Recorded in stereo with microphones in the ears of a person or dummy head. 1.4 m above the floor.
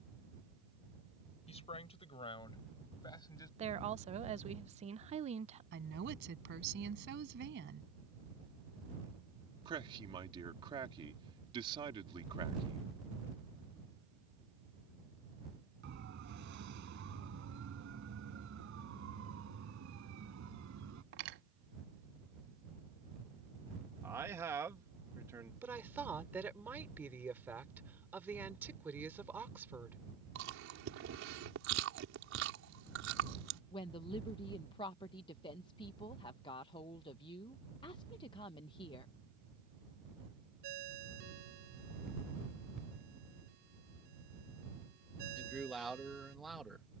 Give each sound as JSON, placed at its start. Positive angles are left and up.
{"t": 1.5, "sound": "a man speaking", "side_deg": 35}
{"t": 3.6, "sound": "a woman speaking", "side_deg": -30}
{"t": 5.7, "sound": "a woman speaking", "side_deg": -65}
{"t": 9.7, "sound": "a man speaking", "side_deg": -30}
{"t": 15.8, "sound": "a siren", "side_deg": -55}
{"t": 21.1, "sound": "cutlery clinking", "side_deg": -55}
{"t": 24.0, "sound": "a man speaking", "side_deg": -20}
{"t": 25.6, "sound": "a woman speaking", "side_deg": -15}
{"t": 30.4, "sound": "chewing", "side_deg": -65}
{"t": 33.7, "sound": "a woman speaking", "side_deg": 25}
{"t": 40.6, "sound": "a ringtone", "side_deg": -60}
{"t": 45.4, "sound": "a man speaking", "side_deg": -5}